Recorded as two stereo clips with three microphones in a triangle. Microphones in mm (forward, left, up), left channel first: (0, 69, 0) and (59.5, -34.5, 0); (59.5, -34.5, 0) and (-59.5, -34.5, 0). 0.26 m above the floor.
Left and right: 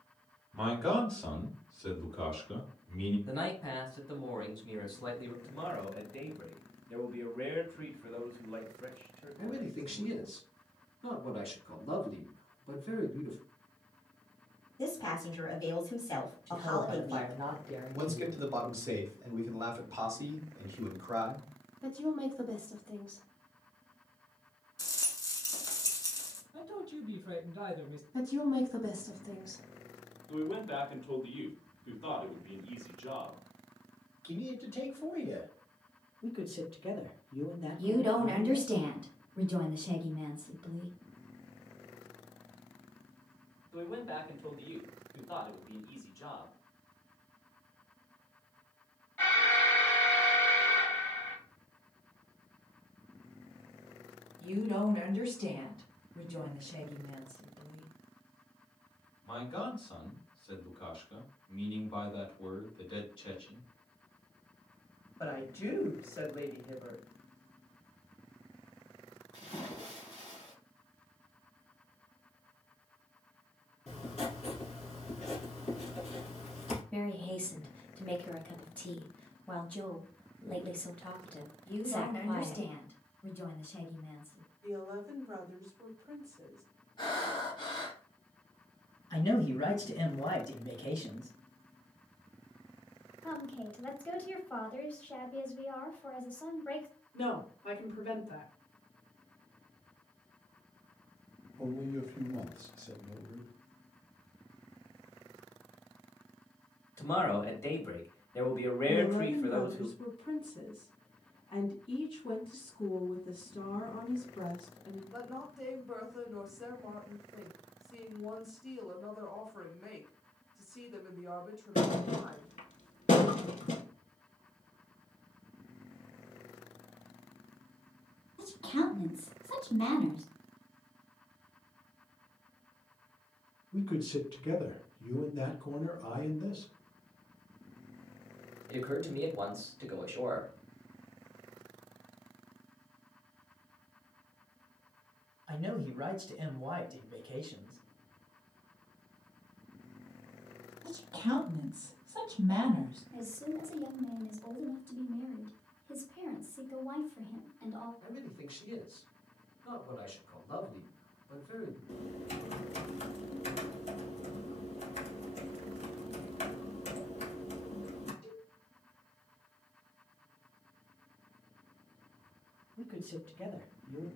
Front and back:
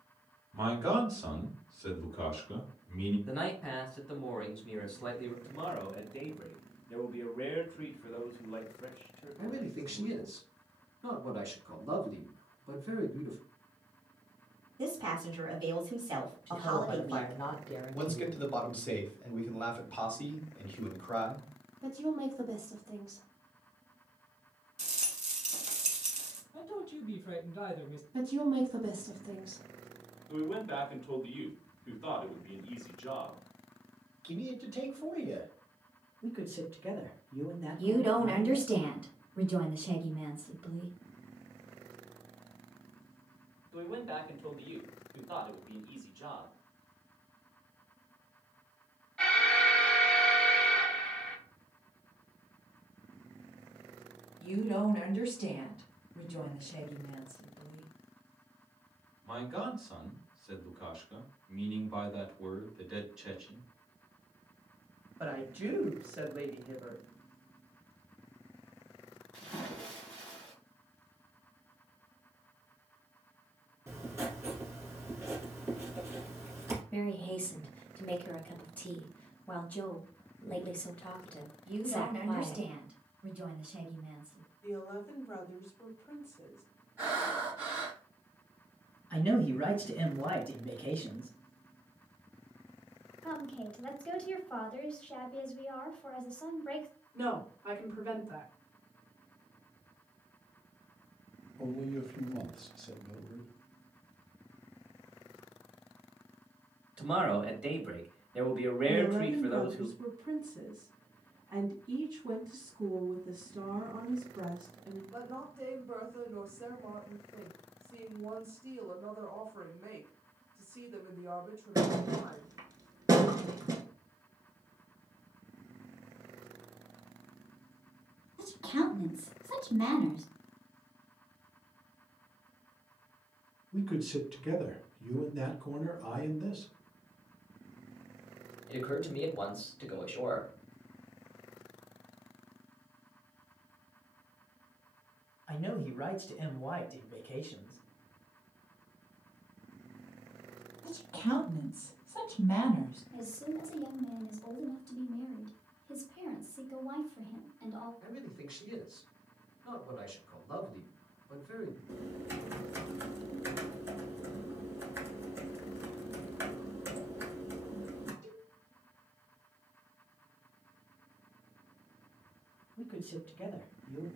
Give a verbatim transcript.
My godson, said Lukashka, meaning... The night passed at the moorings near a slightly... Tomorrow, at daybreak, there will be a rare treat for those who like fresh turkey. I really think she is. Not what I should call lovely, but very beautiful. This passenger avails himself of holiday fire, not daring. Let's get to the bottom safe, and we can laugh at Posse and Hue and Cry. But you'll make the best of things. And don't you be frightened either, Miss... But you'll make the best of things. We went back and told the youth, who thought it would be an easy job. You need to take for you. We could sit together, you and that... You don't understand, rejoined the Shaggy Man sleepily. So we went back and told the youth, who thought it would be an easy job. You don't understand, rejoined the Shaggy Man sleepily. My godson, said Lukashka, meaning by that word the dead Chechen. But I do, said Lady Hibbert. Mary hastened to make her a cup of tea, while Joe, lately so talkative, you don't understand, rejoined the Shaggy Man. The eleven brothers were princes. I know he rides to N Y to vacations. Come, Kate, let's go to your father's, shabby as we are, for as the sun breaks... No, I can prevent that. Only a few months, said Mildred. Tomorrow, at daybreak, there will be a rare the treat for those who... were princes, and each went to school with a star on his breast, and... Let not Dame Bertha nor Sir Martin think, seeing one steal, another offering make, to see them in the arbitrary time. Such countenance, such manners. We could sit together, you in that corner, I in this. It occurred to me at once to go ashore. I know he rides to N Y to vacations. Such countenance, such manners. As soon as a young man is old enough to be married, his parents seek a wife for him, and all... I really think she is. Not what I should call lovely, but very... We could sit together, you...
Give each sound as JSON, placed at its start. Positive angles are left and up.
{"t": 0.5, "sound": "a man speaking", "azimuth_deg": -135, "distance_m": 1.7}
{"t": 3.2, "sound": "a man speaking", "azimuth_deg": 80, "distance_m": 1.3}
{"t": 5.4, "sound": "a man speaking", "azimuth_deg": 60, "distance_m": 1.6}
{"t": 9.4, "sound": "a man speaking", "azimuth_deg": 125, "distance_m": 1.7}
{"t": 14.8, "sound": "a woman speaking", "azimuth_deg": 160, "distance_m": 1.6}
{"t": 16.5, "sound": "a man speaking", "azimuth_deg": -40, "distance_m": 1.2}
{"t": 17.9, "sound": "a man speaking", "azimuth_deg": -60, "distance_m": 1.0}
{"t": 21.8, "sound": "a woman speaking", "azimuth_deg": -175, "distance_m": 1.1}
{"t": 24.8, "sound": "a rattle", "azimuth_deg": 175, "distance_m": 0.7}
{"t": 26.5, "sound": "a man speaking", "azimuth_deg": -45, "distance_m": 1.4}
{"t": 28.1, "sound": "a woman speaking", "azimuth_deg": 165, "distance_m": 1.4}
{"t": 30.3, "sound": "a man speaking", "azimuth_deg": 85, "distance_m": 1.9}
{"t": 34.2, "sound": "a man speaking", "azimuth_deg": 165, "distance_m": 1.3}
{"t": 36.2, "sound": "a man speaking", "azimuth_deg": 115, "distance_m": 1.5}
{"t": 37.8, "sound": "a woman speaking", "azimuth_deg": -125, "distance_m": 1.2}
{"t": 43.7, "sound": "a man speaking", "azimuth_deg": 160, "distance_m": 1.4}
{"t": 49.2, "sound": "an alarm", "azimuth_deg": 70, "distance_m": 0.9}
{"t": 54.4, "sound": "a woman speaking", "azimuth_deg": 105, "distance_m": 1.6}
{"t": 59.2, "sound": "a man speaking", "azimuth_deg": 100, "distance_m": 2.0}
{"t": 65.2, "sound": "a woman speaking", "azimuth_deg": 135, "distance_m": 1.0}
{"t": 69.3, "sound": "a splash", "azimuth_deg": 80, "distance_m": 1.7}
{"t": 73.9, "sound": "writing", "azimuth_deg": 115, "distance_m": 1.3}
{"t": 76.9, "sound": "a woman speaking", "azimuth_deg": 55, "distance_m": 1.2}
{"t": 81.7, "sound": "a woman speaking", "azimuth_deg": 125, "distance_m": 1.0}
{"t": 84.6, "sound": "a woman speaking", "azimuth_deg": -40, "distance_m": 1.0}
{"t": 87.0, "sound": "breathing", "azimuth_deg": 115, "distance_m": 1.8}
{"t": 89.1, "sound": "a man speaking", "azimuth_deg": 75, "distance_m": 1.9}
{"t": 93.2, "sound": "a woman speaking", "azimuth_deg": 60, "distance_m": 0.9}
{"t": 97.1, "sound": "a woman speaking", "azimuth_deg": 110, "distance_m": 2.0}
{"t": 101.6, "sound": "a man speaking", "azimuth_deg": -85, "distance_m": 1.7}
{"t": 107.0, "sound": "a man speaking", "azimuth_deg": 110, "distance_m": 0.9}
{"t": 108.9, "sound": "a woman speaking", "azimuth_deg": 135, "distance_m": 2.0}
{"t": 115.1, "sound": "a woman speaking", "azimuth_deg": -145, "distance_m": 1.0}
{"t": 121.8, "sound": "a thud", "azimuth_deg": 125, "distance_m": 0.5}
{"t": 128.4, "sound": "a woman speaking", "azimuth_deg": 120, "distance_m": 1.9}
{"t": 133.7, "sound": "a man speaking", "azimuth_deg": 95, "distance_m": 1.6}
{"t": 138.7, "sound": "a man speaking", "azimuth_deg": -50, "distance_m": 1.0}
{"t": 145.5, "sound": "a man speaking", "azimuth_deg": -60, "distance_m": 1.2}
{"t": 150.8, "sound": "a woman speaking", "azimuth_deg": -50, "distance_m": 1.7}
{"t": 153.1, "sound": "a woman speaking", "azimuth_deg": 170, "distance_m": 1.4}
{"t": 158.0, "sound": "a man speaking", "azimuth_deg": 100, "distance_m": 2.0}
{"t": 161.9, "sound": "typing on a keyboard", "azimuth_deg": 110, "distance_m": 0.9}
{"t": 168.2, "sound": "a cowbell", "azimuth_deg": 125, "distance_m": 2.0}
{"t": 172.8, "sound": "a man speaking", "azimuth_deg": 60, "distance_m": 1.2}